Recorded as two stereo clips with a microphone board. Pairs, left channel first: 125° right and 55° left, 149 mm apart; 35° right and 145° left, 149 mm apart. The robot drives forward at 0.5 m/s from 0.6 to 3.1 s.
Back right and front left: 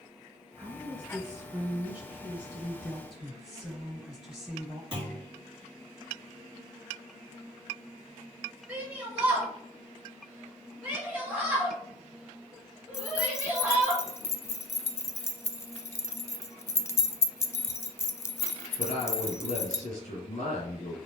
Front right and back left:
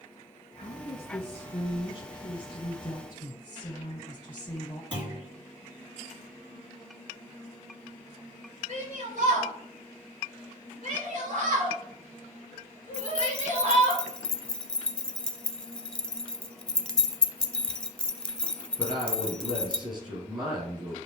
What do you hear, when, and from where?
0.6 s a woman speaking: 5° right, 2 m; by 4.8 s 10° right, 1.3 m
4.9 s a clunk: 95° left, 2.5 m
8.7 s a shout: 145° left, 2.5 m
12.9 s keys jangling: 100° right, 0.6 m
18.8 s a woman speaking: 160° right, 3 m